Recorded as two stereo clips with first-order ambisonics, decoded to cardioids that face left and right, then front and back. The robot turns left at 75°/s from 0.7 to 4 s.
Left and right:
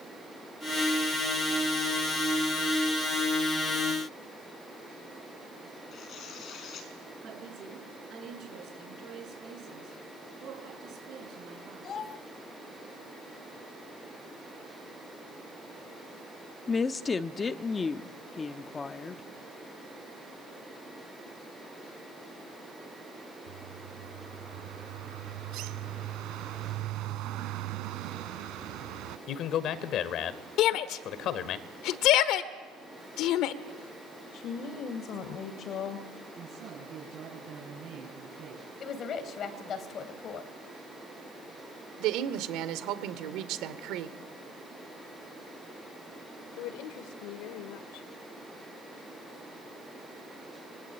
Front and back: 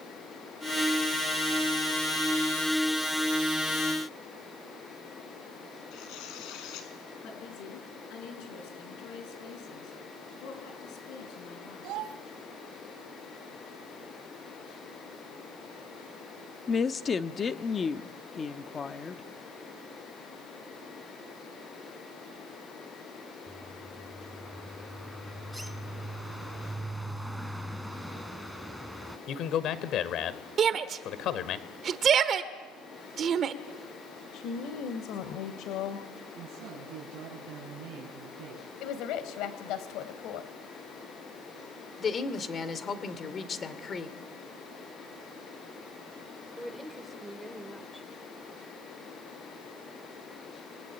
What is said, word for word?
Missed him, didn't you? He inquired. You can go back to bed, Rad. Damn it! For the colored man. Damn it! Damn it! She means, Aunt Rachel. It was the rich who acted thus toward the poor. The Englishman is hoping to reach that creek.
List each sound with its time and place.
5.9 s tearing paper: 35° left, 5 m
7.2 s a woman speaking: 40° right, 7 m
11.8 s a child speaking: 150° left, 2.5 m
16.7 s a woman speaking: 40° left, 0.7 m
23.5 s a bird: 95° right, 0.8 m
29.3 s a man speaking: 45° left, 1.8 m
30.6 s a shout: 125° left, 1.5 m
34.3 s a woman speaking: 40° left, 2 m
36.3 s a man speaking: 140° right, 5.5 m
38.8 s a woman speaking: 35° left, 3 m
42.0 s a woman speaking: 65° right, 2 m
46.6 s a woman speaking: 90° left, 1.9 m